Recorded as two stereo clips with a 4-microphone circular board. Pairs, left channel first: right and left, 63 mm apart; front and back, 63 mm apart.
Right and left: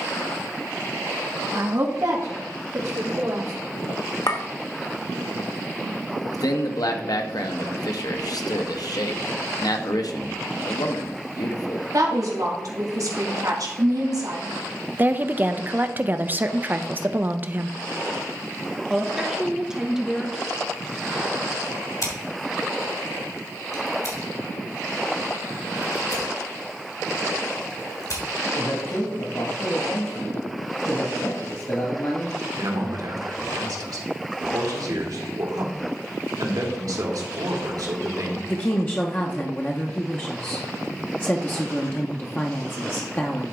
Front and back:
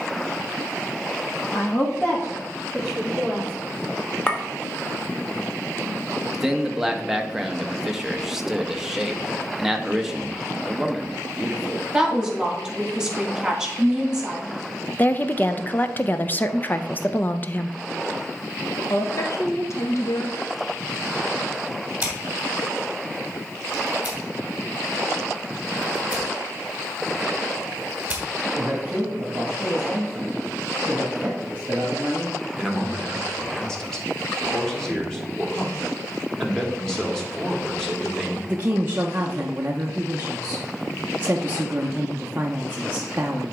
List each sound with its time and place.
1.6 s a woman speaking: 50° left, 0.7 m; by 3.5 s 70° left, 3 m
4.3 s a clink: 70° right, 0.9 m
6.3 s a man speaking: 100° right, 0.9 m
11.9 s a woman speaking: 100° left, 1.9 m
15.0 s a woman speaking: 45° left, 0.5 m
18.9 s a woman speaking: 10° left, 1.1 m
22.0 s scissors: 115° right, 2.5 m
28.5 s a man speaking: 125° right, 1.6 m
32.5 s a man speaking: 80° left, 2 m
38.5 s a woman speaking: 135° right, 0.7 m